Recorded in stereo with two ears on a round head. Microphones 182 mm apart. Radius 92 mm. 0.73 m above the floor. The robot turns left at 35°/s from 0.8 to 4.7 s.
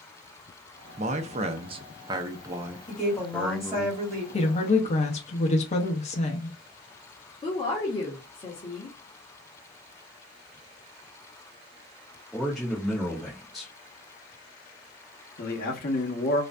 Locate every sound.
1.0 s a man speaking: 100° right, 0.5 m; by 3.9 s 155° left, 0.5 m
2.9 s a woman speaking: 25° left, 1.4 m; by 4.2 s 25° right, 1.4 m
4.3 s a woman speaking: 35° left (ahead or behind), 0.7 m
7.4 s a woman speaking: 25° left (ahead or behind), 0.8 m
12.3 s a man speaking: centre (ahead or behind), 1.1 m
15.4 s a man speaking: 50° left (ahead or behind), 0.8 m